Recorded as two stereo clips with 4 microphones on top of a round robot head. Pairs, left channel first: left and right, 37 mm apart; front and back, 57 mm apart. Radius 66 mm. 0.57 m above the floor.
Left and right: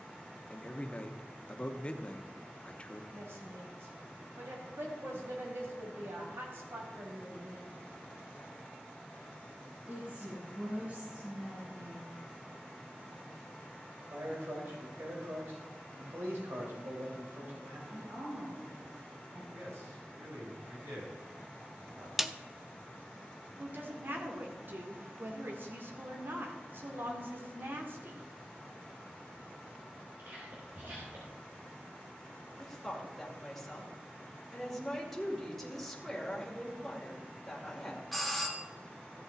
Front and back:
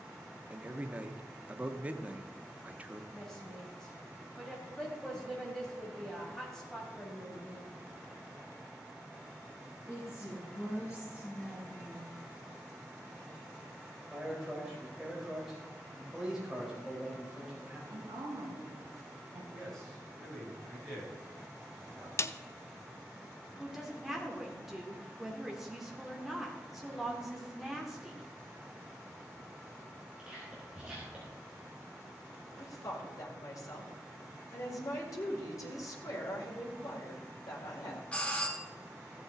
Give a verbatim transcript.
And every night, about midnight, I turn home. That's great. But it, but was gonna this would be a hot spot for your mood. It's your worst nightmare. Fire trucks, repair trucks, and police cars pulled up in front of the house. Oh. Yes, really, I did. Well, it doesn't matter what you do, whether it's useful or not, so long as it's nasty. I thought of that myself, and it's my duty to the square I have inquired that I have.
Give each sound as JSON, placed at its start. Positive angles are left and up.
{"t": 0.5, "sound": "a man speaking", "azimuth_deg": 130, "distance_m": 1.0}
{"t": 3.1, "sound": "a woman speaking", "azimuth_deg": -80, "distance_m": 3.0}
{"t": 9.9, "sound": "a woman speaking", "azimuth_deg": -40, "distance_m": 6.5}
{"t": 14.1, "sound": "a man speaking", "azimuth_deg": -95, "distance_m": 3.5}
{"t": 17.9, "sound": "a woman speaking", "azimuth_deg": -140, "distance_m": 3.5}
{"t": 19.5, "sound": "a man speaking", "azimuth_deg": -80, "distance_m": 4.0}
{"t": 22.2, "sound": "a snare drum", "azimuth_deg": -10, "distance_m": 0.6}
{"t": 23.6, "sound": "a woman speaking", "azimuth_deg": -90, "distance_m": 2.0}
{"t": 30.2, "sound": "whispering", "azimuth_deg": -105, "distance_m": 2.5}
{"t": 32.6, "sound": "a woman speaking", "azimuth_deg": 5, "distance_m": 2.0}
{"t": 38.1, "sound": "a doorbell", "azimuth_deg": 5, "distance_m": 1.8}